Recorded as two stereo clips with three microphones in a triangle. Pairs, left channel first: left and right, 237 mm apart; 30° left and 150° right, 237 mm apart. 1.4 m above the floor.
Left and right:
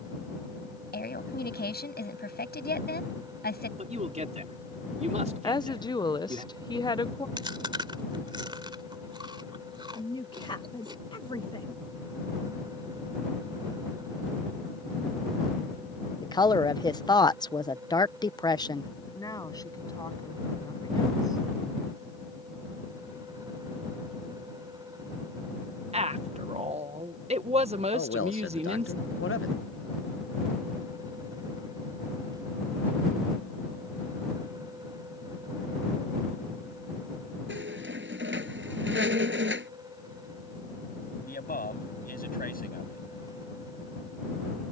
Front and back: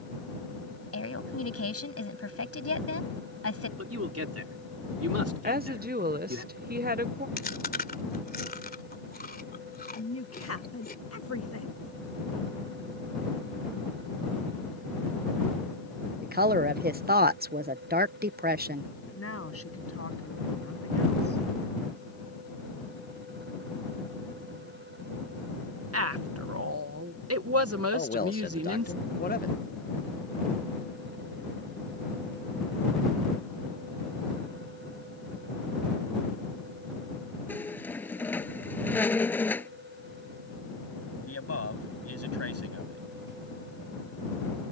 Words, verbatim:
Aerial communication isn't perfected yet, then? I said... But you will get there. You must. As a duelist, he had a... A new cap is everything. The color of his thoughts was a dark depression. Now she can talk about nothing else. After all, it was a most oh, well, amusing incident. What of it? The above is a tracing of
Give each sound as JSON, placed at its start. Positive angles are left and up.
{"t": 0.9, "sound": "a woman speaking", "azimuth_deg": 45}
{"t": 3.8, "sound": "a man speaking", "azimuth_deg": -150}
{"t": 5.4, "sound": "a woman speaking", "azimuth_deg": 165}
{"t": 7.4, "sound": "chewing", "azimuth_deg": -20}
{"t": 9.9, "sound": "a woman speaking", "azimuth_deg": 20}
{"t": 16.2, "sound": "a woman speaking", "azimuth_deg": 165}
{"t": 19.1, "sound": "a woman speaking", "azimuth_deg": 15}
{"t": 25.9, "sound": "a woman speaking", "azimuth_deg": -155}
{"t": 27.9, "sound": "a man speaking", "azimuth_deg": 75}
{"t": 37.5, "sound": "a squeak", "azimuth_deg": -50}
{"t": 41.3, "sound": "a man speaking", "azimuth_deg": 40}